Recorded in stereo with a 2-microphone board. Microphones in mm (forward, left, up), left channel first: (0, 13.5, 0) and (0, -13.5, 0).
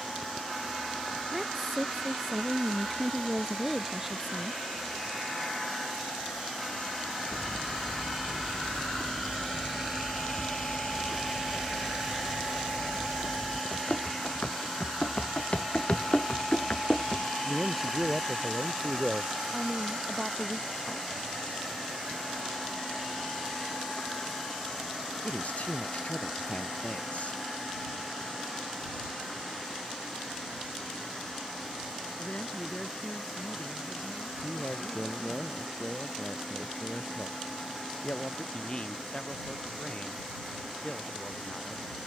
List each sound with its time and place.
1.3 s a woman speaking: 15° right (ahead or behind)
7.3 s hammering: 60° left (ahead or behind)
13.7 s running footsteps: 60° left (ahead or behind); by 17.3 s 35° left (ahead or behind)
17.4 s a man speaking: centre (ahead or behind)
19.5 s a woman speaking: centre (ahead or behind)
25.2 s a man speaking: 60° left (ahead or behind)
32.2 s a woman speaking: 50° left (ahead or behind)
34.4 s a man speaking: 75° left (ahead or behind)
38.5 s a man speaking: 40° left (ahead or behind)